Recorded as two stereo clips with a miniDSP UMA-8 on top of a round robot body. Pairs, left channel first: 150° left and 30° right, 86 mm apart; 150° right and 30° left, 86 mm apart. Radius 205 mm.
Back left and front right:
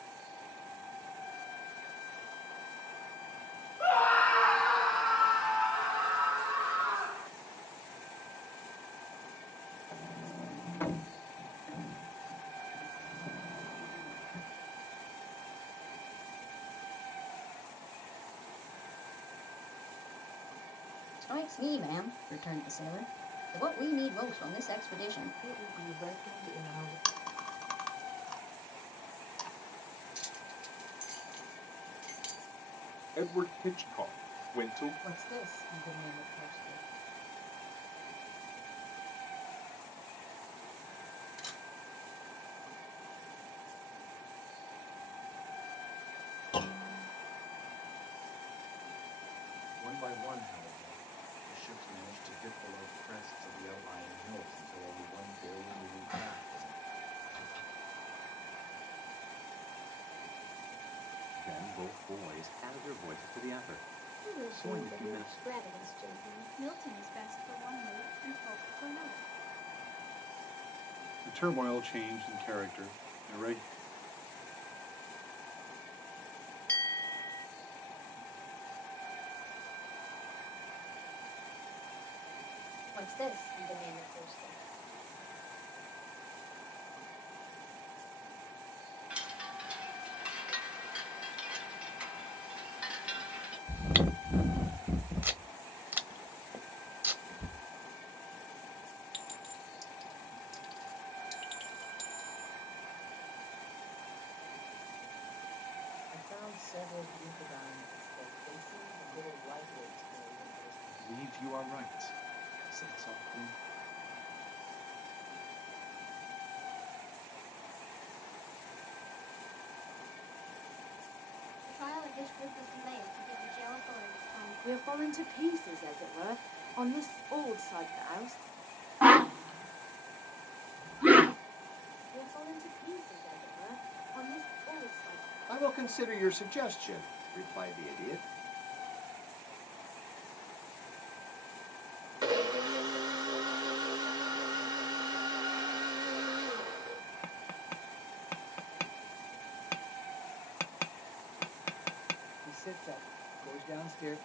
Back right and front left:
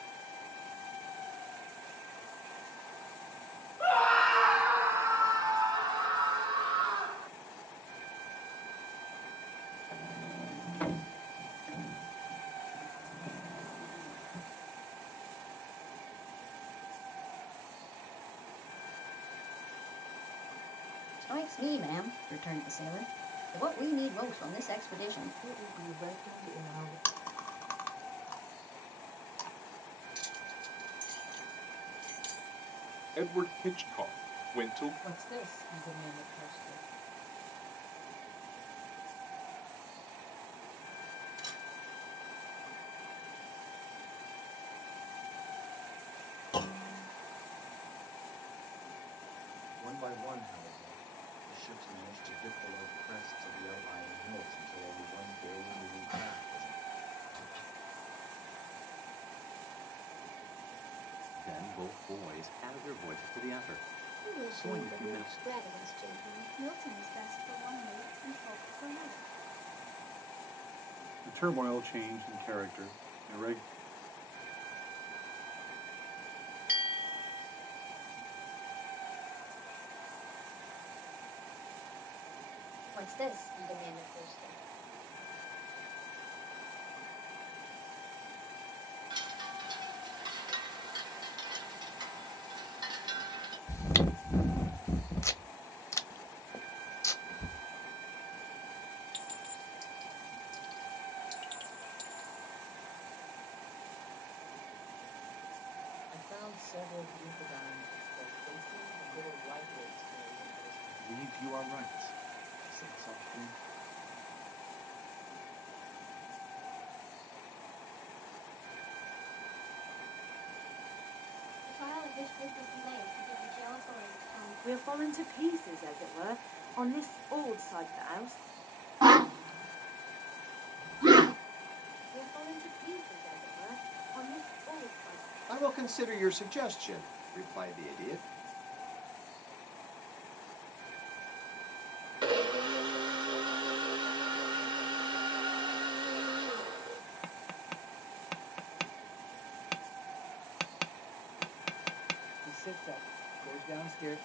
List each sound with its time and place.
3.8 s a scream: straight behind, 1.0 m; by 7.3 s 45° left, 2 m
9.9 s a sliding door: 160° left, 0.6 m
21.2 s a woman speaking: 165° left, 1.4 m
25.4 s a woman speaking: 70° left, 2 m
27.1 s chewing: 150° right, 1.0 m
30.1 s keys jangling: 45° left, 1.4 m
33.2 s a man speaking: 115° left, 1.1 m
35.0 s a woman speaking: 170° right, 1.3 m
41.4 s a camera shutter: 55° left, 2 m
46.5 s a clunk: 175° left, 0.5 m
49.8 s a man speaking: 45° left, 2 m
55.7 s a cupboard door: 45° left, 2.5 m
61.4 s a man speaking: straight ahead, 0.9 m
64.2 s a woman speaking: 40° left, 2.5 m
66.6 s a woman speaking: 50° left, 1.1 m
71.2 s a man speaking: 50° left, 1.0 m
76.7 s a bell: 90° left, 2 m
82.9 s a woman speaking: 85° left, 2 m
89.1 s a chime: 45° left, 1.2 m
93.7 s chewing: 95° right, 0.6 m
99.1 s a clink: 55° left, 1.9 m
106.1 s a woman speaking: 90° left, 2.5 m
110.9 s a man speaking: 75° left, 0.8 m
121.7 s a woman speaking: 55° left, 2.5 m
124.6 s a woman speaking: 20° right, 1.1 m
129.0 s a whoosh: 35° left, 0.7 m
132.1 s a woman speaking: 150° left, 1.3 m
135.5 s a man speaking: 105° left, 1.4 m
142.2 s a blender: 10° left, 0.8 m
147.2 s tapping: 125° left, 0.9 m
152.4 s a man speaking: straight behind, 1.0 m